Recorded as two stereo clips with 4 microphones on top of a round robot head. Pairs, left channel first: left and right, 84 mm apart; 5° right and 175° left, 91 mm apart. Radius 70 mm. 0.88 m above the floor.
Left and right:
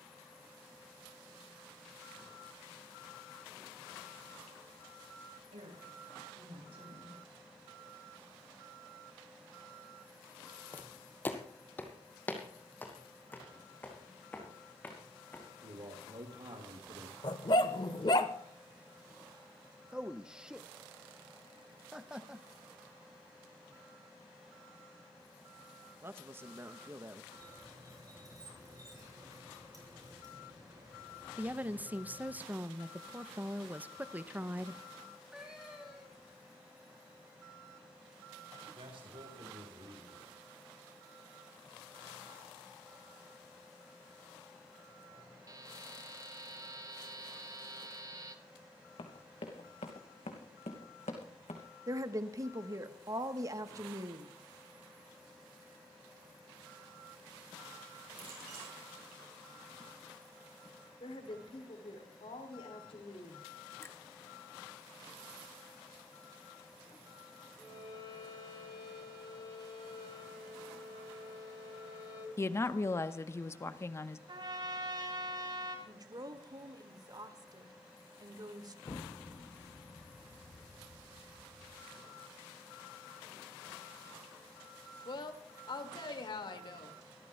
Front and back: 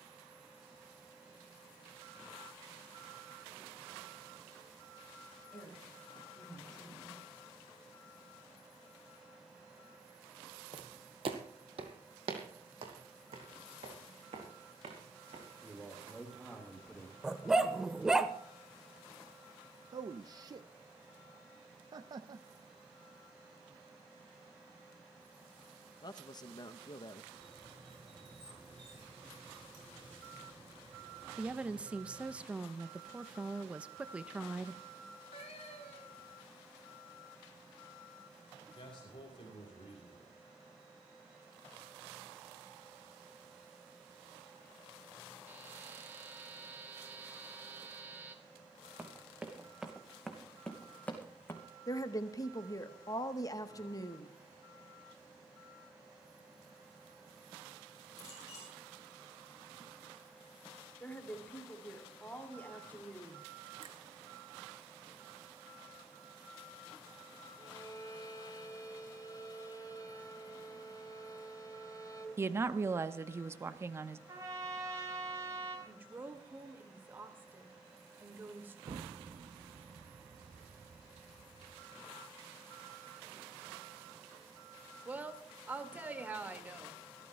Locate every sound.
5.5 s a woman speaking: 90° right, 7.5 m
10.7 s footsteps: 155° left, 1.5 m; by 15.4 s 160° left, 5 m
15.6 s a man speaking: 95° right, 1.7 m
17.2 s a dog barking: 90° left, 0.7 m
19.9 s a man speaking: 170° right, 0.5 m
26.0 s a man speaking: 30° right, 0.7 m
27.3 s a squeak: 135° right, 5 m
31.4 s a woman speaking: 130° right, 0.6 m
35.0 s a cat meowing: 5° right, 3 m
38.8 s a man speaking: 50° right, 4 m
45.5 s a buzzer: 120° right, 1.5 m
49.0 s running footsteps: 105° left, 3 m; by 51.6 s 55° left, 2.5 m
51.9 s a woman speaking: 50° right, 1.0 m
58.2 s a clink: 65° right, 6.5 m
61.0 s a woman speaking: 65° left, 2.5 m
63.8 s a finger snap: 150° left, 1.7 m
67.6 s a violin: 40° left, 1.9 m
72.4 s a woman speaking: 130° left, 0.9 m
74.3 s a trumpet: 125° right, 3.5 m
75.9 s a woman speaking: 120° right, 1.7 m
78.8 s an explosion: 140° left, 0.7 m
85.0 s a woman speaking: 105° left, 1.8 m